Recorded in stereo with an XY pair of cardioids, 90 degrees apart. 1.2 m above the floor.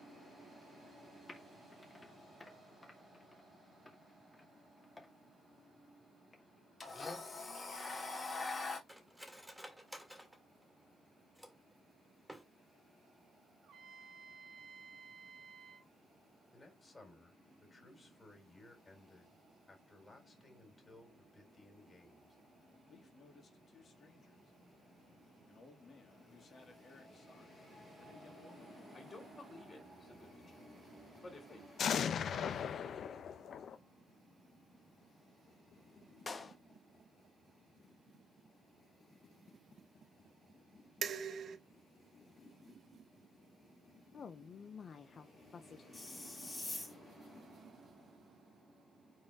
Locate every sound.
1.3 s typing on a keyboard: 25° left, 2 m
6.8 s a blender: 40° left, 2.5 m
8.9 s cutlery clinking: straight ahead, 2.5 m
13.6 s a trumpet: 70° right, 1.7 m
16.5 s a man speaking: 30° left, 4 m
22.9 s a man speaking: 60° left, 3 m
28.9 s a man speaking: 35° left, 3.5 m
31.8 s an explosion: 65° left, 0.6 m
36.3 s a clap: 40° left, 1.4 m
41.0 s dishes clattering: 60° right, 0.9 m
44.1 s a woman speaking: 55° left, 0.7 m
45.9 s a hiss: 25° left, 3.5 m